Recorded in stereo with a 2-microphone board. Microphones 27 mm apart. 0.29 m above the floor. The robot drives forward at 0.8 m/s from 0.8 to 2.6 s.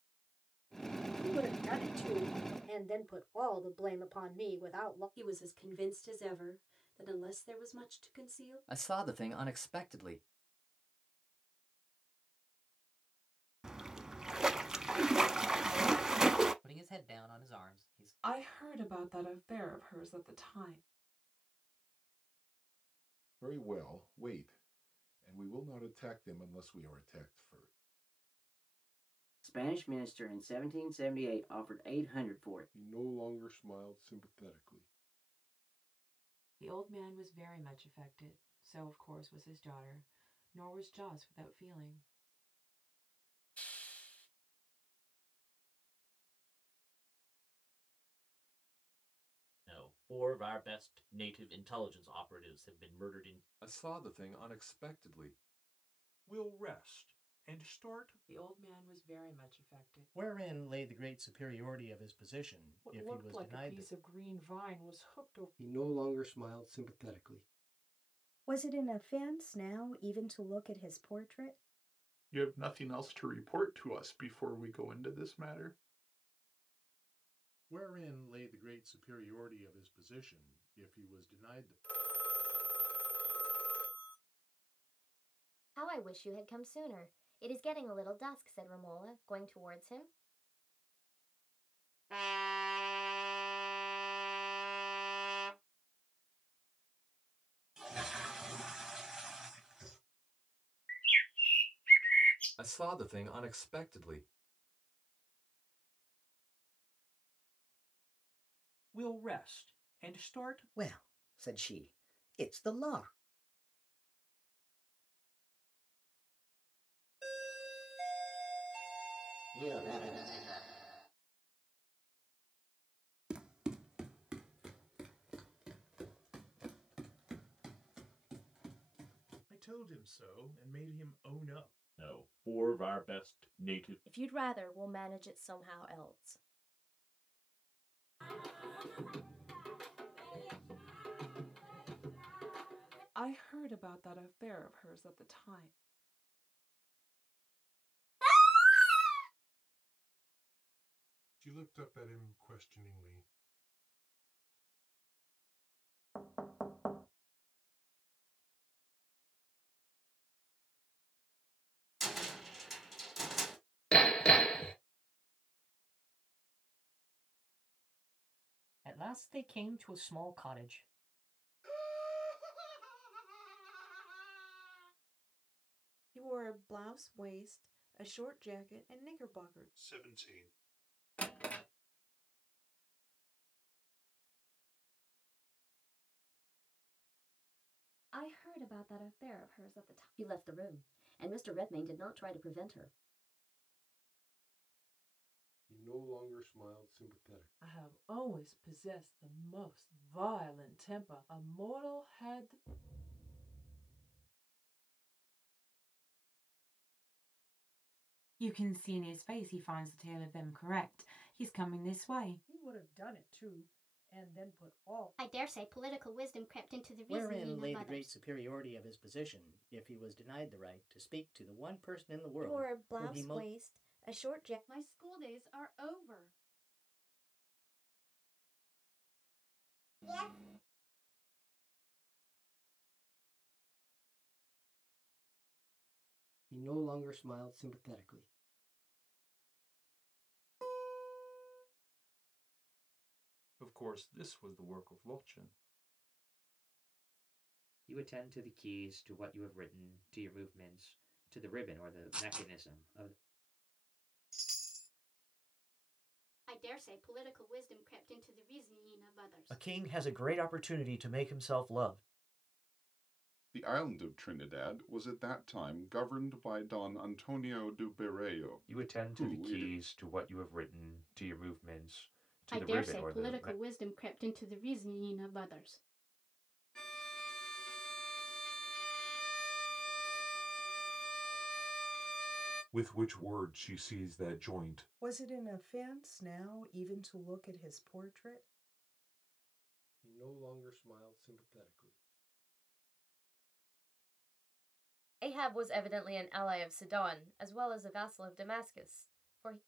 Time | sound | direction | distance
1.2 | a woman speaking | 20° left (ahead or behind) | 1.5 m
5.2 | a woman speaking | 10° left (ahead or behind) | 4 m
8.7 | a man speaking | 10° left (ahead or behind) | 1.2 m
13.6 | a splash | 20° right (ahead or behind) | 0.7 m
16.6 | a man speaking | 5° right (ahead or behind) | 1.9 m
18.2 | a woman speaking | 10° right (ahead or behind) | 2.5 m
23.4 | a man speaking | 25° left (ahead or behind) | 1.1 m
29.4 | a man speaking | 30° left (ahead or behind) | 2 m
32.7 | a man speaking | 35° left (ahead or behind) | 1.2 m
36.6 | a woman speaking | 15° right (ahead or behind) | 2.5 m
43.6 | a hiss | 50° left (ahead or behind) | 1.1 m
49.7 | a man speaking | 5° right (ahead or behind) | 3 m
53.6 | a man speaking | 20° left (ahead or behind) | 1.2 m
56.3 | a man speaking | 30° left (ahead or behind) | 2 m
58.3 | a woman speaking | 20° left (ahead or behind) | 2.5 m
60.1 | a man speaking | 25° right (ahead or behind) | 1.3 m
62.9 | a woman speaking | 10° left (ahead or behind) | 1.8 m
65.6 | a man speaking | 25° right (ahead or behind) | 1.9 m
68.5 | a woman speaking | 30° left (ahead or behind) | 1.4 m
72.3 | a man speaking | 5° left (ahead or behind) | 1.5 m
77.7 | a man speaking | 25° right (ahead or behind) | 2.5 m
81.8 | a phone ringing | 55° left (ahead or behind) | 1.5 m
85.8 | a woman speaking | 30° left (ahead or behind) | 1.0 m
92.1 | a trumpet | 20° right (ahead or behind) | 3 m
97.8 | a toilet flushing | 10° right (ahead or behind) | 3 m
100.9 | a bird | 45° left (ahead or behind) | 1.6 m
102.6 | a man speaking | centre (ahead or behind) | 3 m
108.9 | a man speaking | 40° left (ahead or behind) | 1.8 m
110.8 | a man speaking | 25° left (ahead or behind) | 1.0 m
117.2 | a doorbell | 5° right (ahead or behind) | 4 m
123.3 | running footsteps | 30° right (ahead or behind) | 0.7 m
129.5 | a man speaking | 20° right (ahead or behind) | 2.5 m
132.0 | a man speaking | 35° left (ahead or behind) | 1.1 m
134.1 | a woman speaking | 10° left (ahead or behind) | 0.9 m
138.2 | singing | 5° left (ahead or behind) | 4 m
143.2 | a woman speaking | 15° left (ahead or behind) | 0.9 m
148.2 | a baby crying | centre (ahead or behind) | 2.5 m
151.4 | a man speaking | 5° left (ahead or behind) | 5 m
156.2 | knocking | 20° left (ahead or behind) | 0.7 m
162.0 | a cupboard door | centre (ahead or behind) | 2.5 m
163.9 | hammering | 35° left (ahead or behind) | 2 m
168.8 | a man speaking | 30° right (ahead or behind) | 1.2 m
171.6 | laughter | 10° left (ahead or behind) | 3.5 m
176.2 | a woman speaking | 15° right (ahead or behind) | 1.1 m
179.8 | a man speaking | 10° left (ahead or behind) | 3 m
181.2 | a drawer | 55° left (ahead or behind) | 1.4 m
188.1 | a woman speaking | 30° left (ahead or behind) | 1.3 m
190.2 | a woman speaking | 20° left (ahead or behind) | 3 m
195.7 | a man speaking | 40° left (ahead or behind) | 2.5 m
197.6 | a woman speaking | 10° right (ahead or behind) | 3 m
202.7 | a thud | 45° left (ahead or behind) | 2 m
208.4 | a woman speaking | 50° left (ahead or behind) | 2 m
212.5 | a woman speaking | 55° left (ahead or behind) | 1.8 m
215.2 | a woman speaking | 15° right (ahead or behind) | 2.5 m
217.1 | a man speaking | centre (ahead or behind) | 0.9 m
222.4 | a woman speaking | 30° right (ahead or behind) | 1.0 m
224.7 | a woman speaking | 5° right (ahead or behind) | 3.5 m
230.0 | a child speaking | 25° right (ahead or behind) | 0.7 m
236.5 | a man speaking | 25° right (ahead or behind) | 2 m
240.6 | a guitar | 10° left (ahead or behind) | 1.9 m
243.6 | a man speaking | centre (ahead or behind) | 1.7 m
247.9 | a man speaking | 25° right (ahead or behind) | 3 m
252.1 | tearing paper | 40° right (ahead or behind) | 1.4 m
254.3 | a chime | 5° right (ahead or behind) | 3.5 m
256.5 | a woman speaking | 5° left (ahead or behind) | 3.5 m
259.5 | a man speaking | 25° right (ahead or behind) | 1.1 m
263.5 | a man speaking | 5° left (ahead or behind) | 1.3 m
268.7 | a man speaking | 25° left (ahead or behind) | 1.7 m
272.5 | a woman speaking | 20° left (ahead or behind) | 1.2 m
276.8 | a violin | 25° left (ahead or behind) | 1.8 m
282.7 | a man speaking | 10° right (ahead or behind) | 1.3 m
285.0 | a woman speaking | 5° right (ahead or behind) | 1.7 m
290.0 | a man speaking | 5° right (ahead or behind) | 4 m
295.2 | a woman speaking | 35° right (ahead or behind) | 1.0 m